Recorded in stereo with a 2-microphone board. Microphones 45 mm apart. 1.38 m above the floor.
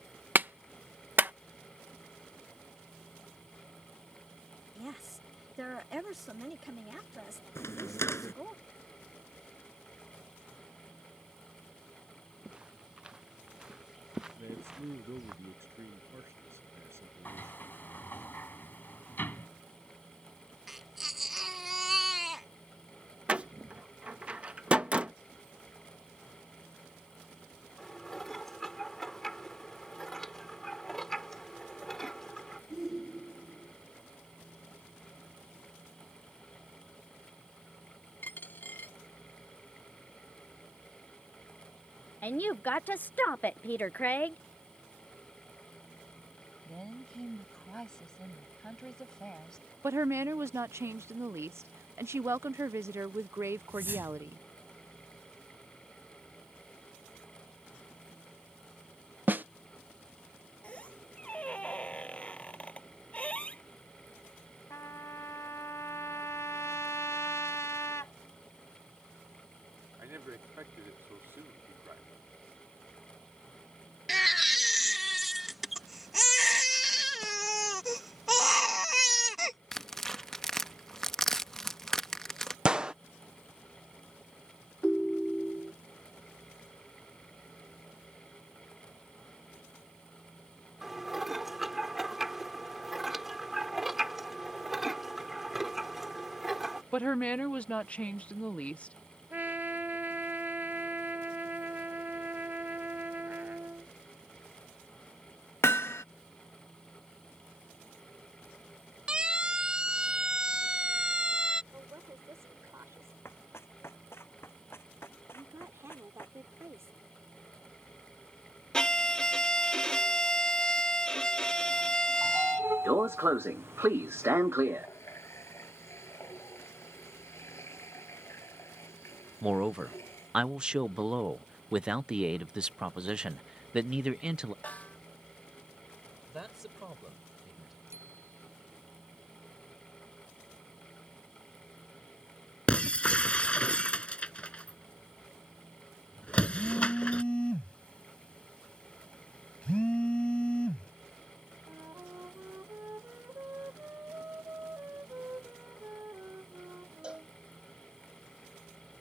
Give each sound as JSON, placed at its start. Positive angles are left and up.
{"t": 0.3, "sound": "a clap", "side_deg": -45}
{"t": 4.8, "sound": "a woman speaking", "side_deg": -5}
{"t": 7.5, "sound": "a crack", "side_deg": 75}
{"t": 12.4, "sound": "footsteps", "side_deg": -25}
{"t": 14.4, "sound": "a man speaking", "side_deg": -70}
{"t": 17.2, "sound": "a sliding door", "side_deg": 45}
{"t": 20.7, "sound": "a baby crying", "side_deg": -5}
{"t": 23.3, "sound": "a door slam", "side_deg": -25}
{"t": 27.8, "sound": "dishes clattering", "side_deg": 10}
{"t": 32.7, "sound": "a shout", "side_deg": -5}
{"t": 38.2, "sound": "a dropped coin", "side_deg": 50}
{"t": 42.2, "sound": "a woman speaking", "side_deg": 40}
{"t": 46.6, "sound": "a woman speaking", "side_deg": 15}
{"t": 49.8, "sound": "a woman speaking", "side_deg": -75}
{"t": 53.7, "sound": "a whoosh", "side_deg": -50}
{"t": 59.3, "sound": "a snare drum", "side_deg": -45}
{"t": 60.6, "sound": "a squeak", "side_deg": 25}
{"t": 64.7, "sound": "a trumpet", "side_deg": 85}
{"t": 70.0, "sound": "a man speaking", "side_deg": -55}
{"t": 74.1, "sound": "a baby crying", "side_deg": 0}
{"t": 79.7, "sound": "tearing paper", "side_deg": 10}
{"t": 82.7, "sound": "a gunshot", "side_deg": -20}
{"t": 84.8, "sound": "a ringtone", "side_deg": 25}
{"t": 90.8, "sound": "dishes clattering", "side_deg": -5}
{"t": 96.9, "sound": "a woman speaking", "side_deg": 30}
{"t": 99.3, "sound": "a trumpet", "side_deg": -45}
{"t": 105.6, "sound": "hammering", "side_deg": 65}
{"t": 109.1, "sound": "a siren", "side_deg": -20}
{"t": 111.7, "sound": "a woman speaking", "side_deg": -75}
{"t": 113.2, "sound": "running footsteps", "side_deg": 70}
{"t": 115.3, "sound": "a woman speaking", "side_deg": -75}
{"t": 118.7, "sound": "a violin", "side_deg": 20}
{"t": 122.2, "sound": "a sliding door", "side_deg": -65}
{"t": 124.8, "sound": "a running tap", "side_deg": 85}
{"t": 129.4, "sound": "a man speaking", "side_deg": -20}
{"t": 134.6, "sound": "a snare drum", "side_deg": 40}
{"t": 136.3, "sound": "a man speaking", "side_deg": -5}
{"t": 137.9, "sound": "a bicycle bell", "side_deg": -80}
{"t": 142.7, "sound": "breaking glass", "side_deg": 25}
{"t": 146.5, "sound": "a phone buzzing", "side_deg": 25}
{"t": 151.7, "sound": "a flute", "side_deg": -60}
{"t": 157.0, "sound": "a cowbell", "side_deg": -25}